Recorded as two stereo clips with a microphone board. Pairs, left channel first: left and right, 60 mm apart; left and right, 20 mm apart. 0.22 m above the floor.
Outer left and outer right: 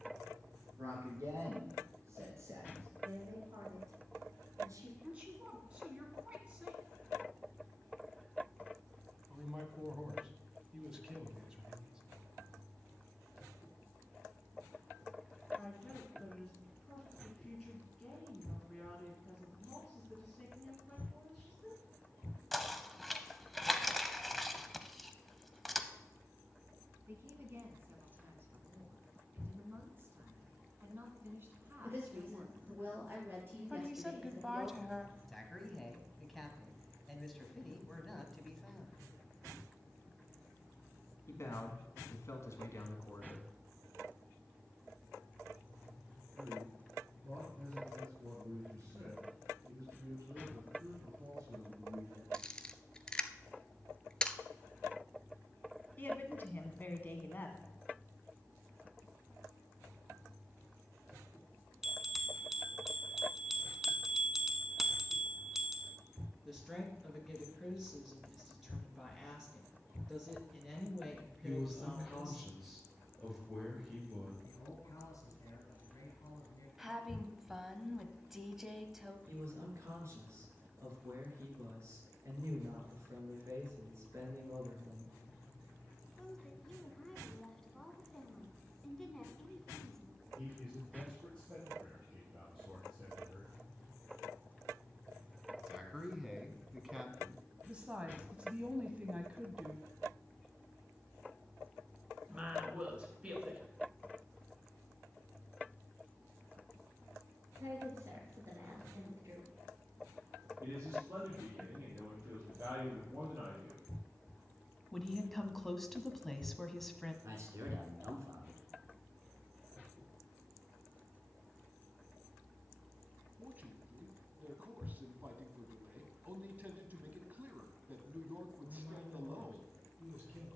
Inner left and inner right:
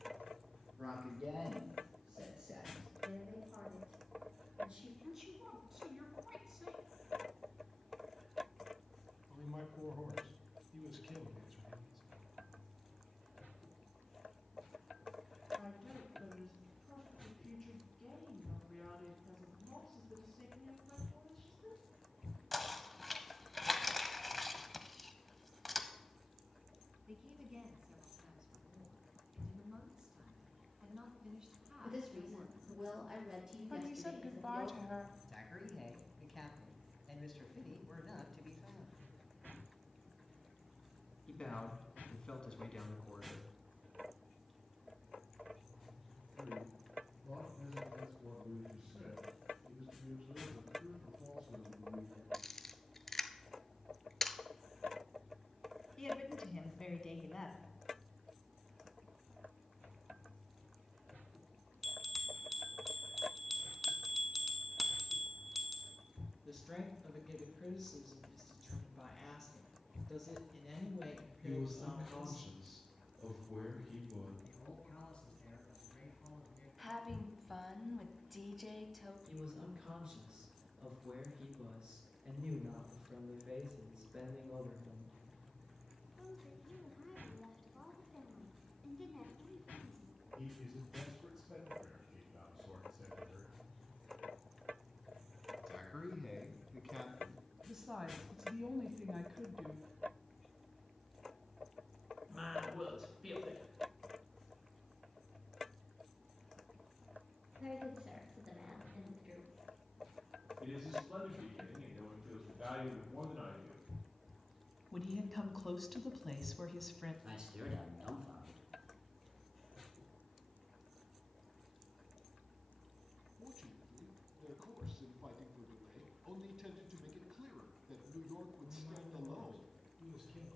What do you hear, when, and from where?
0.8 s a man speaking: 50° right (ahead or behind), 3.5 m
3.0 s a woman speaking: 65° right (ahead or behind), 3 m
5.0 s a woman speaking: 20° right (ahead or behind), 2.5 m
9.3 s a man speaking: 15° right (ahead or behind), 1.5 m
15.6 s a woman speaking: 5° right (ahead or behind), 2.5 m
22.5 s knocking: centre (ahead or behind), 0.8 m
27.1 s a woman speaking: 40° right (ahead or behind), 2 m
31.8 s a woman speaking: 35° right (ahead or behind), 4.5 m
33.7 s a woman speaking: 5° right (ahead or behind), 1.1 m
35.3 s a man speaking: centre (ahead or behind), 1.6 m
41.3 s a man speaking: 50° left (ahead or behind), 2 m
46.3 s a man speaking: 55° right (ahead or behind), 5.5 m
52.3 s a camera shutter: 15° left (ahead or behind), 0.6 m
56.0 s a woman speaking: 30° left (ahead or behind), 1.7 m
61.8 s a bell: 10° right (ahead or behind), 0.6 m
66.5 s a woman speaking: 5° right (ahead or behind), 2.5 m
71.4 s a man speaking: 10° right (ahead or behind), 4 m
74.4 s a man speaking: 60° left (ahead or behind), 3.5 m
76.8 s a woman speaking: 5° right (ahead or behind), 1.1 m
79.3 s a man speaking: 50° right (ahead or behind), 4 m
86.1 s a woman speaking: 10° left (ahead or behind), 1.9 m
90.3 s a man speaking: 30° right (ahead or behind), 5.5 m
95.7 s a man speaking: 5° right (ahead or behind), 1.8 m
97.7 s a woman speaking: 20° right (ahead or behind), 1.1 m
102.3 s a woman speaking: 15° right (ahead or behind), 3 m
107.6 s a woman speaking: 45° right (ahead or behind), 4 m
110.6 s a man speaking: 45° right (ahead or behind), 6 m
114.9 s a woman speaking: 5° left (ahead or behind), 1.2 m
117.2 s a man speaking: 50° right (ahead or behind), 2.5 m
123.4 s a man speaking: 30° right (ahead or behind), 1.4 m
128.6 s a man speaking: 30° right (ahead or behind), 4 m